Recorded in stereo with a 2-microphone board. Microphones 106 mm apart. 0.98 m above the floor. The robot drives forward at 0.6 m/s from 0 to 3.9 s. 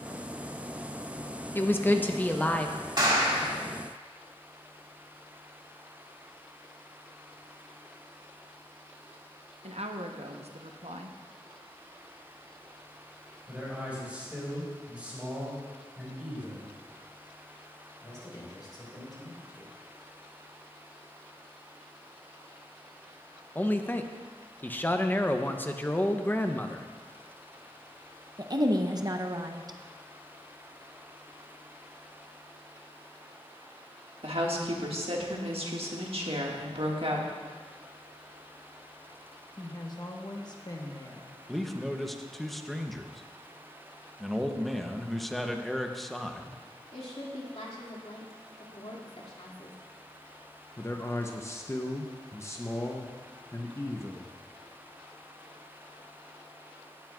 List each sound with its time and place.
1.6 s a woman speaking: 20° left (ahead or behind), 0.6 m; by 2.8 s 15° left (ahead or behind), 1.0 m
3.0 s a clap: 40° right (ahead or behind), 2 m; by 3.5 s 50° right (ahead or behind), 2.0 m
9.6 s a woman speaking: 75° right (ahead or behind), 0.9 m
13.5 s a man speaking: 5° right (ahead or behind), 5 m
18.0 s a man speaking: 40° left (ahead or behind), 3.5 m
23.6 s a man speaking: 20° left (ahead or behind), 0.7 m
28.4 s a woman speaking: 40° right (ahead or behind), 0.7 m
34.2 s a woman speaking: 65° right (ahead or behind), 1.6 m
39.6 s a woman speaking: 40° left (ahead or behind), 1.2 m
41.5 s a man speaking: centre (ahead or behind), 0.7 m
46.9 s a woman speaking: 65° left (ahead or behind), 2.5 m
50.8 s a man speaking: 25° left (ahead or behind), 0.6 m